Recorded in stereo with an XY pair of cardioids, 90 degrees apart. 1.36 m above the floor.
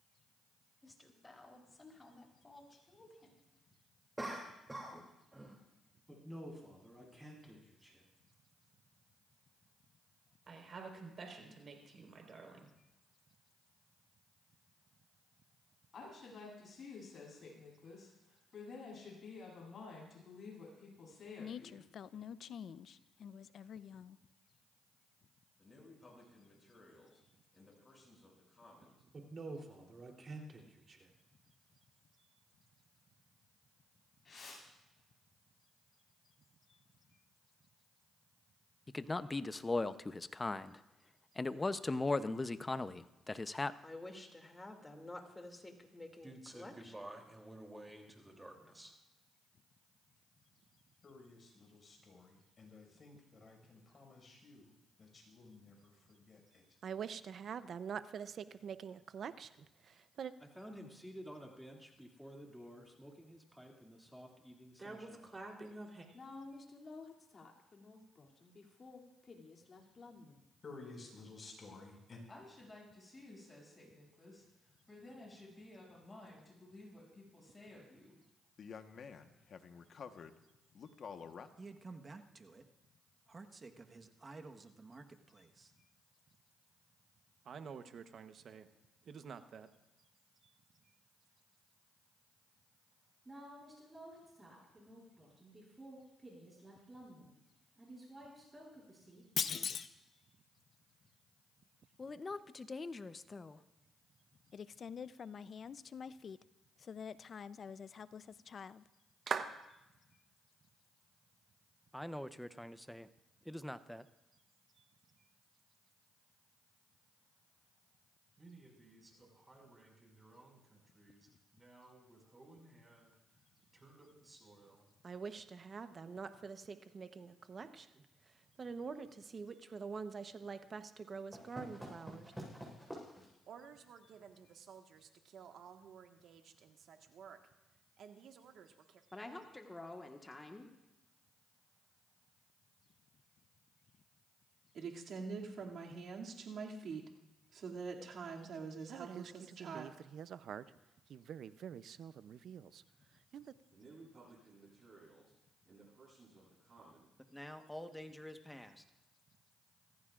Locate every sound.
0.8 s a woman speaking: 15° left, 3 m; by 3.3 s 30° left, 5 m
4.2 s a cough: 15° right, 3 m
6.1 s a man speaking: straight ahead, 9.5 m
10.5 s a woman speaking: 50° right, 4.5 m
15.9 s a woman speaking: 50° left, 9 m
21.4 s a woman speaking: 65° left, 0.6 m
25.6 s a man speaking: 25° left, 7.5 m
29.1 s a man speaking: 40° right, 3.5 m
34.2 s a whoosh: 40° left, 8.5 m
38.9 s a man speaking: 20° left, 0.7 m
43.8 s a woman speaking: 15° left, 2.5 m
46.2 s a man speaking: 15° right, 3 m
51.0 s a man speaking: 40° left, 5.5 m
56.8 s a woman speaking: 60° right, 0.6 m
60.4 s a man speaking: 5° right, 2.5 m
64.8 s a woman speaking: 25° right, 3.5 m
66.1 s a woman speaking: 40° left, 3 m
70.6 s a man speaking: 40° left, 6 m
72.3 s a woman speaking: 20° left, 7 m
78.6 s a man speaking: 55° left, 1.2 m
81.6 s a man speaking: 35° right, 1.3 m
87.5 s a man speaking: 60° right, 1.0 m
93.2 s a woman speaking: 20° right, 10 m
99.4 s a clunk: 55° left, 0.8 m
102.0 s a woman speaking: 30° left, 0.8 m
104.5 s a woman speaking: 50° left, 0.6 m
109.3 s a clap: 60° right, 1.0 m
111.9 s a man speaking: straight ahead, 0.7 m
118.4 s a man speaking: 25° right, 5.5 m
125.0 s a woman speaking: 40° right, 1.0 m
131.3 s footsteps: 5° right, 8.5 m
133.5 s a woman speaking: 70° right, 1.5 m
139.1 s a woman speaking: 15° left, 1.5 m
144.8 s a woman speaking: 65° right, 2.5 m
148.9 s a man speaking: 65° right, 0.6 m
153.7 s a man speaking: 45° right, 9 m
157.2 s a man speaking: 5° left, 1.3 m